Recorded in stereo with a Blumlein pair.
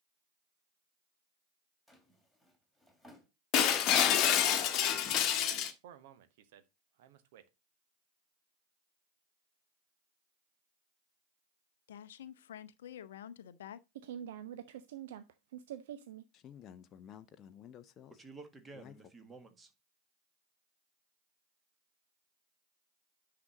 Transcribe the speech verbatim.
For a moment, he said, "I must wait." Dashing frantically around to the back, he came down with a twisting jump and stood facing me. Machine guns were mounted on windowsills. But she looked again rifle. in a few moments.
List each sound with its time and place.
1.9 s a drawer: 5° right, 2.5 m
3.5 s breaking glass: 35° left, 1.2 m
5.8 s a man speaking: 50° right, 1.2 m
11.9 s a woman speaking: 60° left, 0.6 m
13.9 s a woman speaking: 55° right, 0.7 m
16.3 s a man speaking: 30° left, 0.6 m
18.1 s a man speaking: 10° right, 1.7 m